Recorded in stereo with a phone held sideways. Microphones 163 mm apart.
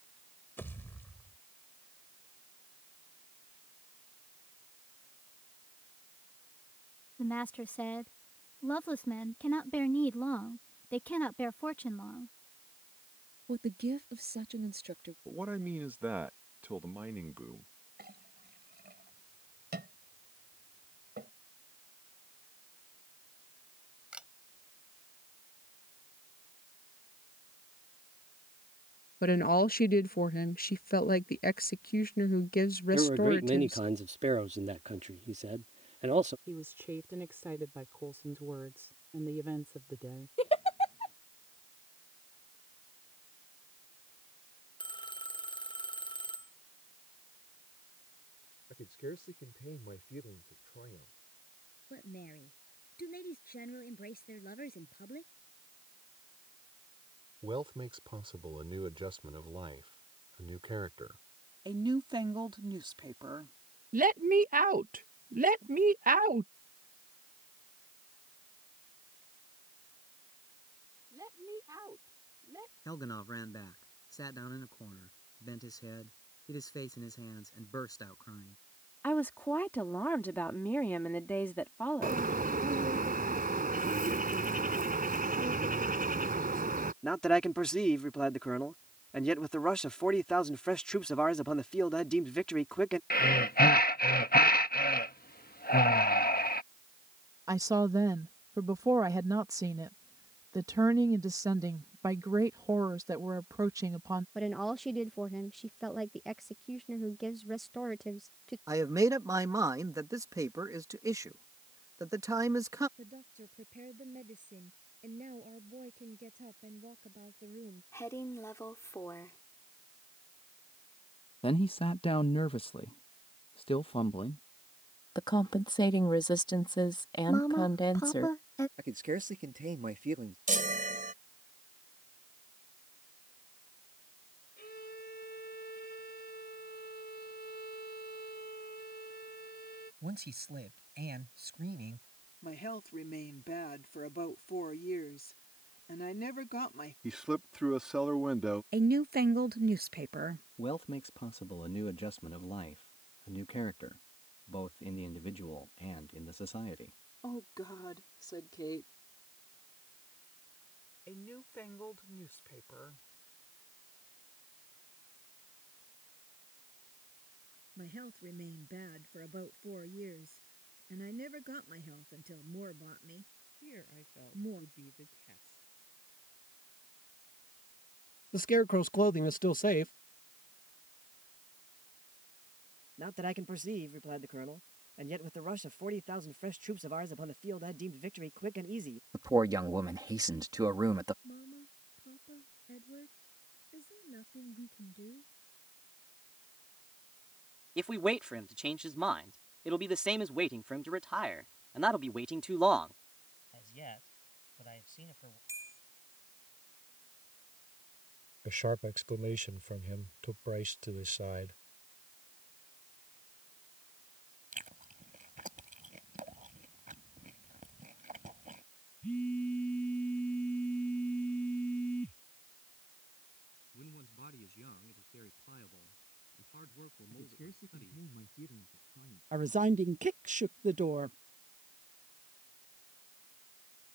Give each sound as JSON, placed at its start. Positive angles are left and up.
{"t": 0.6, "sound": "a pop", "side_deg": 15}
{"t": 7.2, "sound": "a woman speaking", "side_deg": 10}
{"t": 13.5, "sound": "a woman speaking", "side_deg": -75}
{"t": 15.2, "sound": "a man speaking", "side_deg": -10}
{"t": 18.0, "sound": "a clink", "side_deg": -85}
{"t": 24.1, "sound": "a camera shutter", "side_deg": -5}
{"t": 29.2, "sound": "a woman speaking", "side_deg": 65}
{"t": 32.9, "sound": "a man speaking", "side_deg": -45}
{"t": 36.5, "sound": "a woman speaking", "side_deg": -15}
{"t": 40.4, "sound": "a giggle", "side_deg": 40}
{"t": 44.8, "sound": "a phone ringing", "side_deg": 30}
{"t": 48.7, "sound": "a man speaking", "side_deg": 85}
{"t": 51.9, "sound": "a woman speaking", "side_deg": 65}
{"t": 57.4, "sound": "a man speaking", "side_deg": -30}
{"t": 61.6, "sound": "a woman speaking", "side_deg": -30}
{"t": 63.9, "sound": "a woman speaking", "side_deg": -60}
{"t": 71.1, "sound": "a woman speaking", "side_deg": -20}
{"t": 72.8, "sound": "a man speaking", "side_deg": 20}
{"t": 79.0, "sound": "a woman speaking", "side_deg": 10}
{"t": 82.0, "sound": "a bird", "side_deg": -65}
{"t": 87.0, "sound": "a man speaking", "side_deg": 5}
{"t": 93.1, "sound": "breathing", "side_deg": 65}
{"t": 97.5, "sound": "a woman speaking", "side_deg": -20}
{"t": 104.3, "sound": "a woman speaking", "side_deg": 0}
{"t": 108.7, "sound": "a man speaking", "side_deg": -20}
{"t": 113.0, "sound": "a woman speaking", "side_deg": -50}
{"t": 117.9, "sound": "a woman speaking", "side_deg": 15}
{"t": 121.4, "sound": "a man speaking", "side_deg": 35}
{"t": 125.2, "sound": "a woman speaking", "side_deg": 25}
{"t": 127.3, "sound": "a woman speaking", "side_deg": 20}
{"t": 128.8, "sound": "a man speaking", "side_deg": -55}
{"t": 130.5, "sound": "a chime", "side_deg": -55}
{"t": 134.6, "sound": "a violin", "side_deg": 75}
{"t": 140.0, "sound": "a man speaking", "side_deg": -90}
{"t": 142.4, "sound": "a woman speaking", "side_deg": 65}
{"t": 147.0, "sound": "a man speaking", "side_deg": -5}
{"t": 148.7, "sound": "a woman speaking", "side_deg": -70}
{"t": 150.6, "sound": "a man speaking", "side_deg": 35}
{"t": 157.2, "sound": "a woman speaking", "side_deg": 25}
{"t": 161.1, "sound": "a woman speaking", "side_deg": 15}
{"t": 167.8, "sound": "a woman speaking", "side_deg": -65}
{"t": 173.6, "sound": "a woman speaking", "side_deg": 85}
{"t": 178.3, "sound": "a man speaking", "side_deg": 55}
{"t": 183.0, "sound": "a man speaking", "side_deg": -55}
{"t": 189.1, "sound": "a man speaking", "side_deg": -25}
{"t": 191.2, "sound": "a woman speaking", "side_deg": 65}
{"t": 197.8, "sound": "a man speaking", "side_deg": -5}
{"t": 203.5, "sound": "a man speaking", "side_deg": 55}
{"t": 205.5, "sound": "a bell", "side_deg": -15}
{"t": 208.4, "sound": "a man speaking", "side_deg": -55}
{"t": 214.5, "sound": "chewing", "side_deg": -55}
{"t": 219.0, "sound": "a phone buzzing", "side_deg": 10}
{"t": 223.7, "sound": "a man speaking", "side_deg": 90}
{"t": 227.1, "sound": "a man speaking", "side_deg": 85}
{"t": 229.3, "sound": "a woman speaking", "side_deg": -50}